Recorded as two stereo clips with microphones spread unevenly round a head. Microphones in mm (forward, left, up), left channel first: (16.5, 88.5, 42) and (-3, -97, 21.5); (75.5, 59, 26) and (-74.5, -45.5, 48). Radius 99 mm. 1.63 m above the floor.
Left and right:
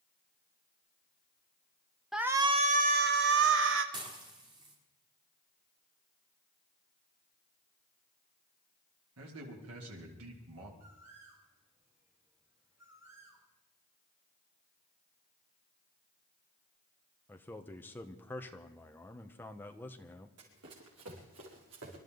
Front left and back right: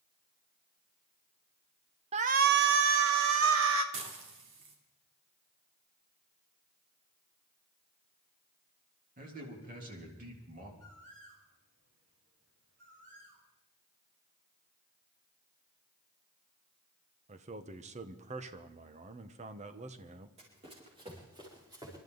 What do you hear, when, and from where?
2.1 s a shout: 170° left, 0.8 m; by 3.8 s 125° right, 1.7 m
3.9 s dishes clattering: 165° right, 3 m
9.2 s a man speaking: 95° right, 3 m
10.8 s a bird: 175° right, 4.5 m
17.3 s a man speaking: 160° left, 1.1 m
20.4 s running footsteps: 90° right, 5 m; by 22.0 s 75° right, 5.5 m